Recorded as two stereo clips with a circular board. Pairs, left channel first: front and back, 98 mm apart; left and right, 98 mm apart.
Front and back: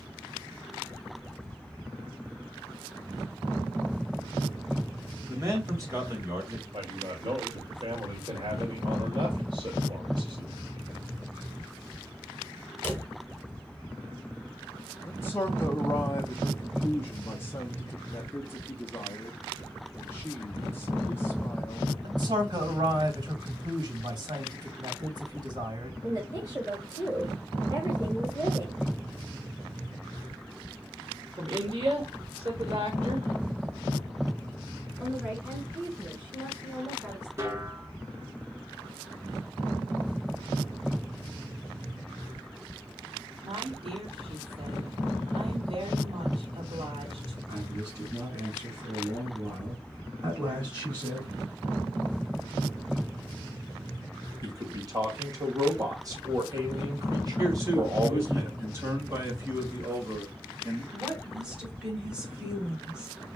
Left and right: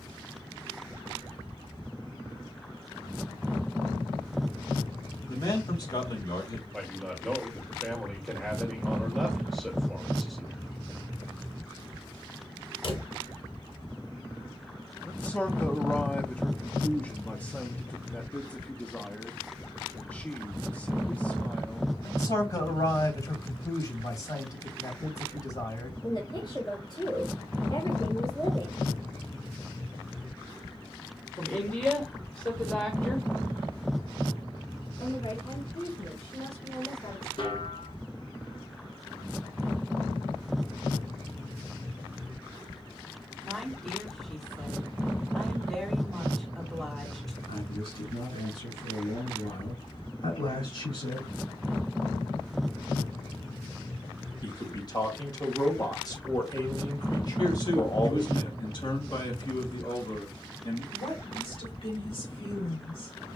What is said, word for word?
The man from Scotland Yard. I do not know if the family can have any honor left, said Florence. Sarka arrived at her conclusion by scientific methods if he desired, and she would simply smile. Sarka arrived at her conclusion by scientific methods if he desired. In the picture book, too, everything was living. From India, said the doctor. On the right-hand pavement, she must know the house. I'm here, she said. I'm very much obliged. Agnes did not answer for a long while. At last, she said, "You could be talking to robots or alien creatures who always met and turned by a few of the elder." And what must have been his feelings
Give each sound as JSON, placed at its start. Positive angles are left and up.
{"t": 5.3, "sound": "a man speaking", "azimuth_deg": 125, "distance_m": 2.5}
{"t": 6.7, "sound": "a man speaking", "azimuth_deg": 180, "distance_m": 1.8}
{"t": 12.8, "sound": "a drawer", "azimuth_deg": 70, "distance_m": 1.4}
{"t": 15.0, "sound": "a man speaking", "azimuth_deg": 35, "distance_m": 0.8}
{"t": 22.0, "sound": "a man speaking", "azimuth_deg": 140, "distance_m": 3.0}
{"t": 26.0, "sound": "a woman speaking", "azimuth_deg": 125, "distance_m": 3.5}
{"t": 31.4, "sound": "a woman speaking", "azimuth_deg": 155, "distance_m": 1.5}
{"t": 35.0, "sound": "a woman speaking", "azimuth_deg": 100, "distance_m": 4.0}
{"t": 37.4, "sound": "a snare drum", "azimuth_deg": 120, "distance_m": 1.5}
{"t": 43.4, "sound": "a woman speaking", "azimuth_deg": 175, "distance_m": 1.9}
{"t": 47.5, "sound": "a man speaking", "azimuth_deg": 105, "distance_m": 4.5}
{"t": 54.4, "sound": "a man speaking", "azimuth_deg": 130, "distance_m": 2.5}
{"t": 57.4, "sound": "a man speaking", "azimuth_deg": 120, "distance_m": 3.5}
{"t": 60.9, "sound": "a woman speaking", "azimuth_deg": 100, "distance_m": 3.5}